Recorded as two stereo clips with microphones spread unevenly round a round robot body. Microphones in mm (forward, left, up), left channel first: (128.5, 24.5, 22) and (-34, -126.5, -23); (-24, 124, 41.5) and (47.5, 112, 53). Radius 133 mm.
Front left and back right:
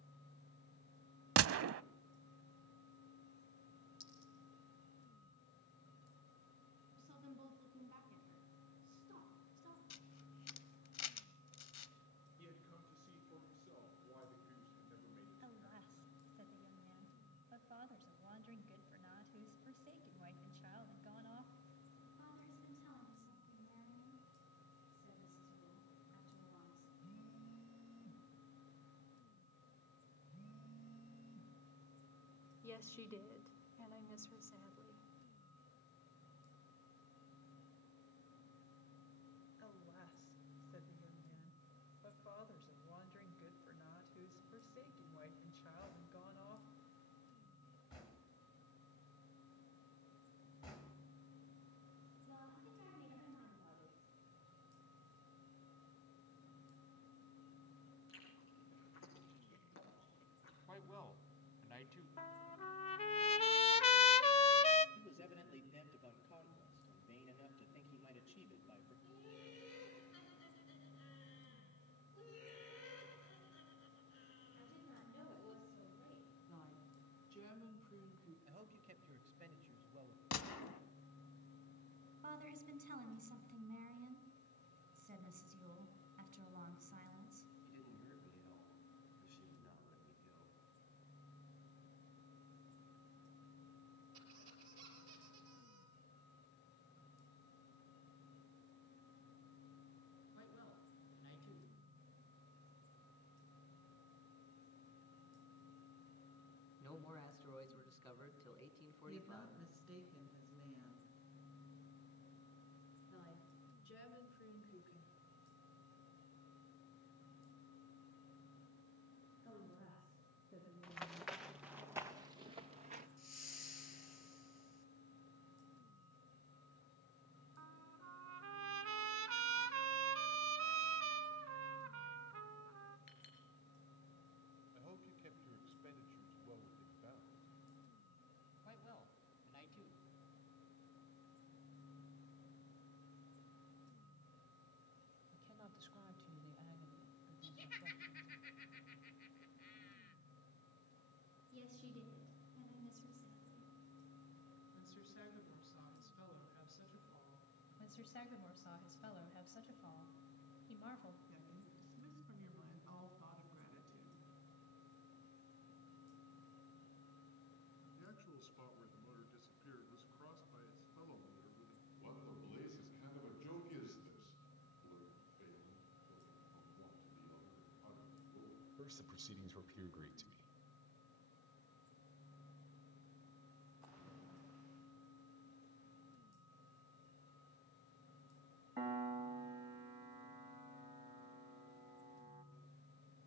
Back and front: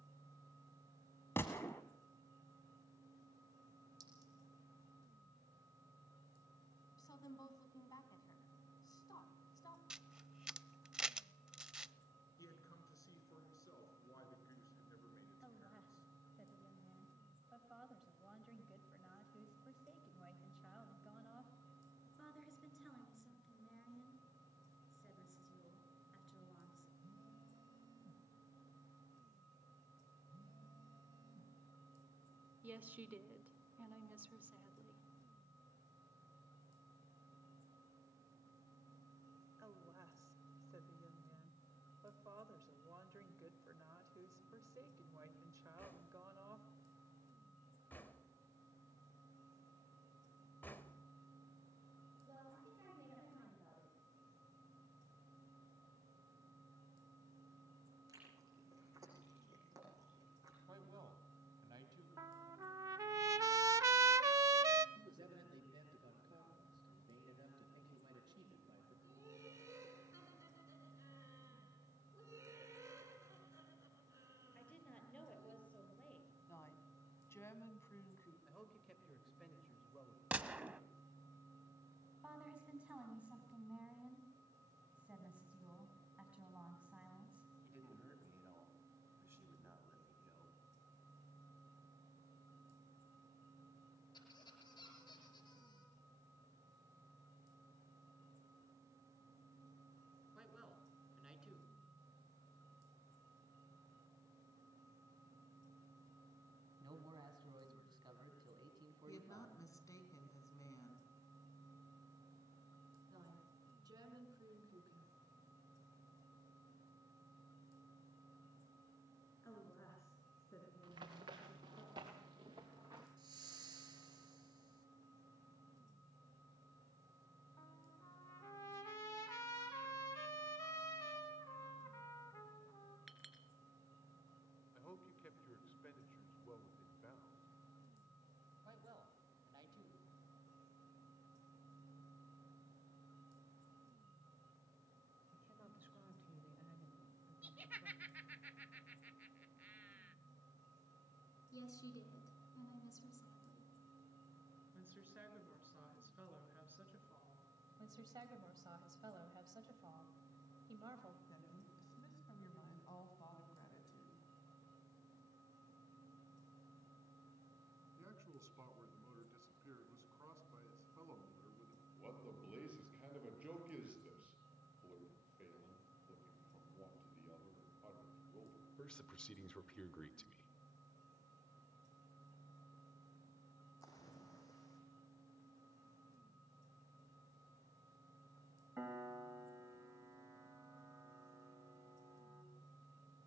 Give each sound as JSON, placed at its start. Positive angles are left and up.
{"t": 1.4, "sound": "a gunshot", "azimuth_deg": -115, "distance_m": 0.5}
{"t": 4.0, "sound": "a clink", "azimuth_deg": 15, "distance_m": 8.5}
{"t": 7.0, "sound": "a woman speaking", "azimuth_deg": 155, "distance_m": 3.0}
{"t": 9.9, "sound": "a camera shutter", "azimuth_deg": 75, "distance_m": 0.8}
{"t": 12.4, "sound": "a man speaking", "azimuth_deg": 140, "distance_m": 5.0}
{"t": 15.4, "sound": "a woman speaking", "azimuth_deg": -95, "distance_m": 2.0}
{"t": 22.2, "sound": "a woman speaking", "azimuth_deg": 80, "distance_m": 6.5}
{"t": 27.0, "sound": "a phone buzzing", "azimuth_deg": -10, "distance_m": 7.0}
{"t": 32.6, "sound": "a woman speaking", "azimuth_deg": -50, "distance_m": 1.2}
{"t": 39.6, "sound": "a woman speaking", "azimuth_deg": 15, "distance_m": 1.7}
{"t": 45.8, "sound": "knocking", "azimuth_deg": 120, "distance_m": 1.8}
{"t": 52.2, "sound": "a woman speaking", "azimuth_deg": 35, "distance_m": 9.5}
{"t": 58.1, "sound": "chewing", "azimuth_deg": 25, "distance_m": 9.0}
{"t": 60.7, "sound": "a man speaking", "azimuth_deg": -40, "distance_m": 2.5}
{"t": 62.2, "sound": "a trumpet", "azimuth_deg": -20, "distance_m": 0.6}
{"t": 65.0, "sound": "a man speaking", "azimuth_deg": -15, "distance_m": 7.5}
{"t": 69.0, "sound": "laughter", "azimuth_deg": 30, "distance_m": 6.0}
{"t": 74.5, "sound": "a woman speaking", "azimuth_deg": 100, "distance_m": 8.0}
{"t": 76.5, "sound": "a woman speaking", "azimuth_deg": 125, "distance_m": 2.5}
{"t": 78.5, "sound": "a man speaking", "azimuth_deg": -105, "distance_m": 1.6}
{"t": 80.3, "sound": "a gunshot", "azimuth_deg": 60, "distance_m": 1.6}
{"t": 82.2, "sound": "a woman speaking", "azimuth_deg": -90, "distance_m": 2.5}
{"t": 87.6, "sound": "a man speaking", "azimuth_deg": 40, "distance_m": 3.0}
{"t": 94.1, "sound": "a squeak", "azimuth_deg": 180, "distance_m": 5.0}
{"t": 100.3, "sound": "a man speaking", "azimuth_deg": 70, "distance_m": 4.5}
{"t": 106.8, "sound": "a man speaking", "azimuth_deg": -35, "distance_m": 3.5}
{"t": 109.1, "sound": "a woman speaking", "azimuth_deg": 135, "distance_m": 3.5}
{"t": 113.1, "sound": "a woman speaking", "azimuth_deg": 10, "distance_m": 5.0}
{"t": 119.4, "sound": "a woman speaking", "azimuth_deg": 125, "distance_m": 5.0}
{"t": 120.8, "sound": "running footsteps", "azimuth_deg": -40, "distance_m": 3.0}
{"t": 123.2, "sound": "a whoosh", "azimuth_deg": -10, "distance_m": 1.9}
{"t": 127.6, "sound": "a trumpet", "azimuth_deg": -130, "distance_m": 1.5}
{"t": 133.1, "sound": "a clink", "azimuth_deg": 80, "distance_m": 3.0}
{"t": 134.7, "sound": "a man speaking", "azimuth_deg": -145, "distance_m": 1.5}
{"t": 138.7, "sound": "a man speaking", "azimuth_deg": -10, "distance_m": 3.0}
{"t": 145.3, "sound": "a woman speaking", "azimuth_deg": -80, "distance_m": 1.8}
{"t": 147.4, "sound": "laughter", "azimuth_deg": 50, "distance_m": 0.9}
{"t": 151.5, "sound": "a woman speaking", "azimuth_deg": 135, "distance_m": 5.0}
{"t": 154.7, "sound": "a woman speaking", "azimuth_deg": 50, "distance_m": 5.5}
{"t": 157.8, "sound": "a woman speaking", "azimuth_deg": 5, "distance_m": 1.8}
{"t": 161.3, "sound": "a woman speaking", "azimuth_deg": -170, "distance_m": 3.5}
{"t": 168.0, "sound": "a man speaking", "azimuth_deg": 35, "distance_m": 3.0}
{"t": 172.0, "sound": "a man speaking", "azimuth_deg": 60, "distance_m": 9.5}
{"t": 178.8, "sound": "a man speaking", "azimuth_deg": -150, "distance_m": 1.1}
{"t": 183.8, "sound": "a splash", "azimuth_deg": 135, "distance_m": 5.0}
{"t": 188.8, "sound": "a piano", "azimuth_deg": -75, "distance_m": 2.5}